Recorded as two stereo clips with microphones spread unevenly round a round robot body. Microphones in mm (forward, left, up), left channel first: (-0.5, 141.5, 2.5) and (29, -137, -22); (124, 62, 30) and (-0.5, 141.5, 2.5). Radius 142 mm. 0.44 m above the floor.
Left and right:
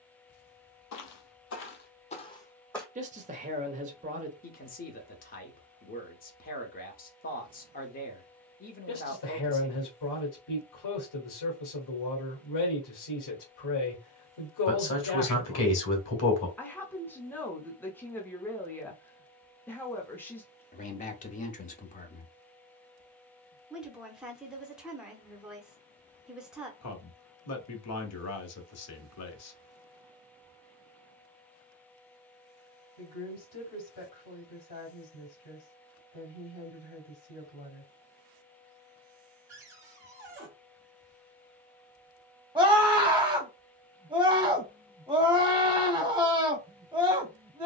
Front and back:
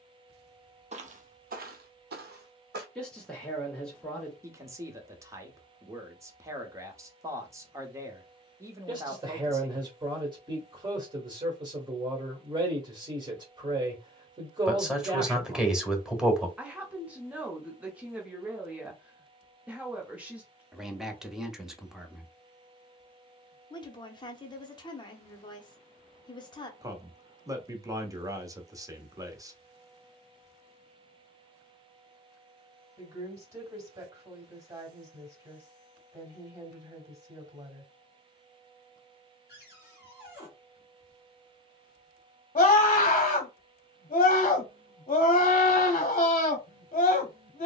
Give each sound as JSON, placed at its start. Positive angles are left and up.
{"t": 0.9, "sound": "footsteps", "azimuth_deg": 100, "distance_m": 0.9}
{"t": 3.0, "sound": "a man speaking", "azimuth_deg": -125, "distance_m": 0.9}
{"t": 4.4, "sound": "a man speaking", "azimuth_deg": 135, "distance_m": 1.0}
{"t": 8.9, "sound": "a man speaking", "azimuth_deg": 100, "distance_m": 1.5}
{"t": 14.7, "sound": "a man speaking", "azimuth_deg": 70, "distance_m": 2.0}
{"t": 16.6, "sound": "a woman speaking", "azimuth_deg": 180, "distance_m": 0.8}
{"t": 20.7, "sound": "a man speaking", "azimuth_deg": 100, "distance_m": 0.7}
{"t": 23.7, "sound": "a woman speaking", "azimuth_deg": -15, "distance_m": 0.9}
{"t": 26.8, "sound": "a man speaking", "azimuth_deg": 100, "distance_m": 1.1}
{"t": 33.0, "sound": "a woman speaking", "azimuth_deg": 85, "distance_m": 2.5}
{"t": 39.5, "sound": "a cupboard door", "azimuth_deg": -155, "distance_m": 1.7}
{"t": 42.5, "sound": "a scream", "azimuth_deg": -10, "distance_m": 1.0}